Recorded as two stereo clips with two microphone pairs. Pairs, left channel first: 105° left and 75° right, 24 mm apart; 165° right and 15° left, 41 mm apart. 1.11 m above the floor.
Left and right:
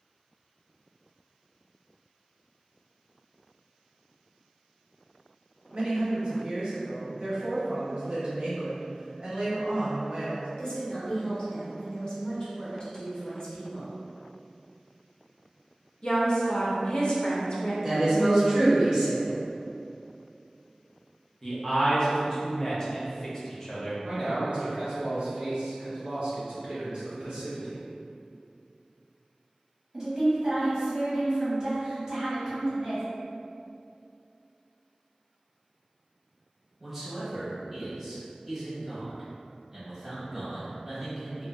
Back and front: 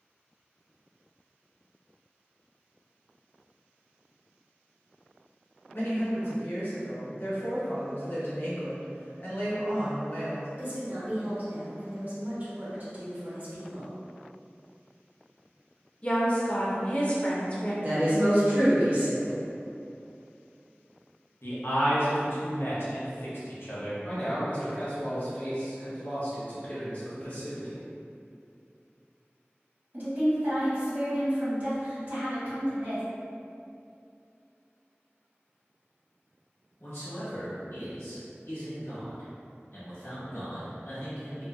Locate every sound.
5.7 s a woman speaking: 130° right, 0.9 m
10.6 s a woman speaking: 55° left, 0.8 m
16.0 s a woman speaking: 140° left, 0.6 m
17.8 s a woman speaking: 20° right, 1.0 m
21.4 s a man speaking: 170° left, 0.8 m
24.0 s a man speaking: 110° right, 1.4 m
29.9 s a woman speaking: 15° right, 1.6 m
36.8 s a man speaking: 155° right, 1.1 m